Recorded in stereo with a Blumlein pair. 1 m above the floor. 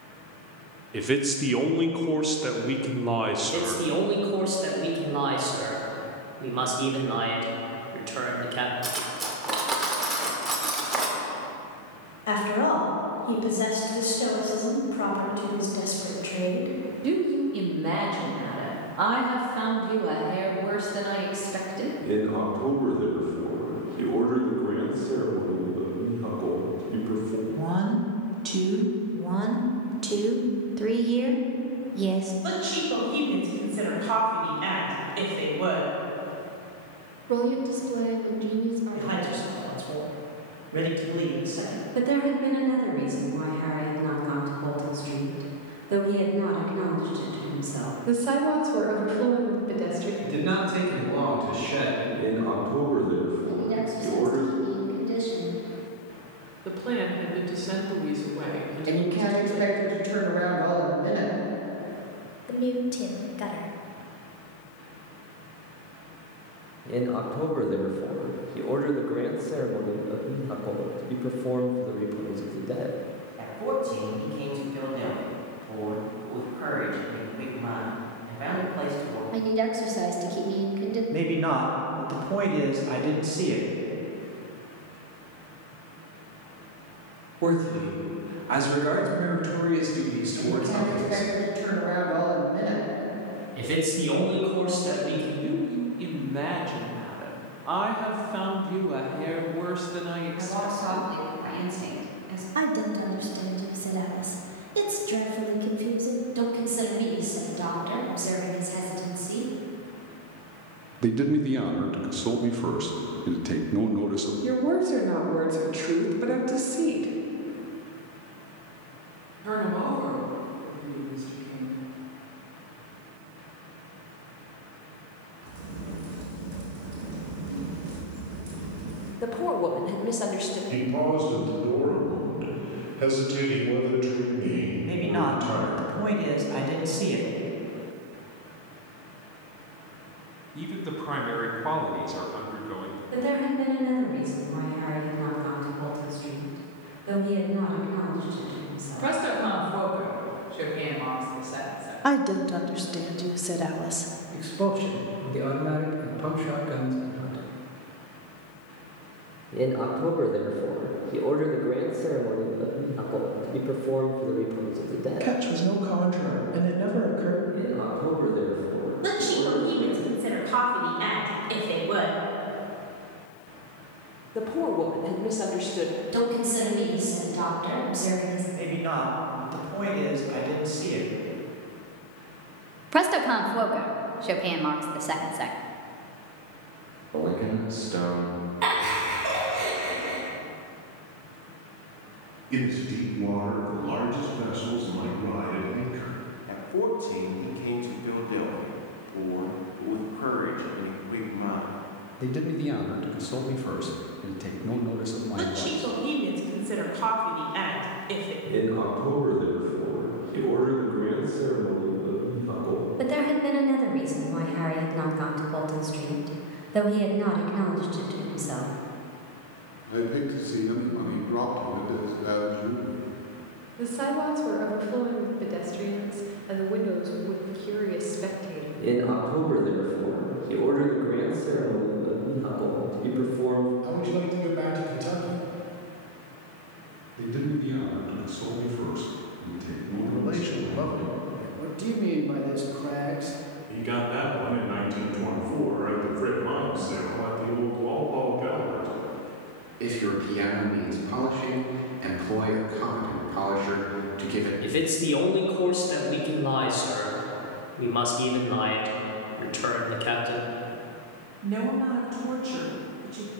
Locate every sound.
0.9 s a man speaking: 10° right, 0.5 m
3.4 s a man speaking: 40° right, 0.9 m
8.8 s cutlery clinking: 15° right, 0.7 m
12.3 s a woman speaking: 65° left, 0.8 m
17.0 s a woman speaking: 45° right, 0.5 m
22.0 s a man speaking: 50° right, 1.1 m
27.5 s a woman speaking: 30° right, 1.2 m
29.1 s a woman speaking: 15° right, 0.7 m
32.4 s a woman speaking: 45° right, 1.4 m
37.3 s a woman speaking: 65° right, 0.6 m
38.9 s a man speaking: 70° right, 1.0 m
42.0 s a woman speaking: 60° right, 1.1 m
48.1 s a woman speaking: 40° right, 1.1 m
50.2 s a man speaking: 35° right, 1.5 m
52.1 s a man speaking: 60° right, 1.2 m
53.5 s a woman speaking: 60° right, 1.1 m
56.6 s a woman speaking: 30° right, 0.9 m
58.9 s a woman speaking: 70° right, 0.9 m
62.5 s a woman speaking: 40° left, 0.6 m
66.8 s a man speaking: 15° left, 0.7 m
73.4 s a man speaking: 45° right, 1.6 m
79.3 s a woman speaking: 40° right, 0.7 m
81.1 s a man speaking: 35° right, 0.6 m
87.4 s a man speaking: 55° right, 0.9 m
90.4 s a woman speaking: 45° right, 1.6 m
93.6 s a man speaking: 40° right, 1.6 m
95.4 s a woman speaking: 25° right, 0.5 m
100.4 s a woman speaking: 50° right, 1.6 m
102.5 s a woman speaking: 70° right, 0.6 m
106.3 s a woman speaking: 60° right, 0.9 m
111.0 s a man speaking: 30° right, 0.5 m
114.4 s a woman speaking: 45° right, 0.6 m
119.4 s a woman speaking: 35° right, 1.5 m
125.4 s a crack: 55° right, 1.4 m
129.2 s a woman speaking: 30° left, 0.6 m
130.7 s a man speaking: 45° right, 1.4 m
134.8 s a man speaking: 20° right, 1.0 m
140.6 s a man speaking: 5° right, 0.9 m
143.1 s a woman speaking: 60° right, 1.4 m
149.0 s a woman speaking: 65° right, 1.1 m
152.0 s a woman speaking: straight ahead, 0.5 m
154.3 s a man speaking: 20° right, 0.8 m
159.5 s a man speaking: 5° right, 0.6 m
165.2 s a woman speaking: 55° right, 0.5 m
167.5 s a man speaking: 65° right, 0.9 m
169.0 s a woman speaking: 65° right, 1.2 m
174.3 s a woman speaking: 25° left, 0.5 m
176.1 s a woman speaking: 55° right, 1.6 m
178.5 s a man speaking: 40° right, 1.3 m
182.9 s a woman speaking: 20° right, 0.5 m
187.1 s a man speaking: 55° right, 0.5 m
188.6 s laughter: 40° right, 1.5 m
192.5 s a man speaking: 25° right, 1.2 m
196.5 s a man speaking: 70° left, 0.5 m
202.2 s a man speaking: 30° left, 0.7 m
205.4 s a woman speaking: 35° right, 0.9 m
208.4 s a man speaking: 60° right, 1.3 m
213.0 s a woman speaking: 20° right, 0.9 m
219.9 s a man speaking: 65° left, 0.6 m
223.8 s a woman speaking: 30° right, 0.9 m
228.8 s a man speaking: 55° right, 1.2 m
233.8 s a man speaking: 45° right, 1.4 m
237.2 s a man speaking: 65° right, 1.3 m
240.1 s a man speaking: 45° left, 0.7 m
241.6 s a man speaking: 50° right, 0.6 m
243.7 s a man speaking: 50° right, 1.2 m
249.8 s a man speaking: 55° right, 1.1 m
254.6 s a man speaking: 60° left, 0.6 m
261.4 s a woman speaking: 30° right, 1.2 m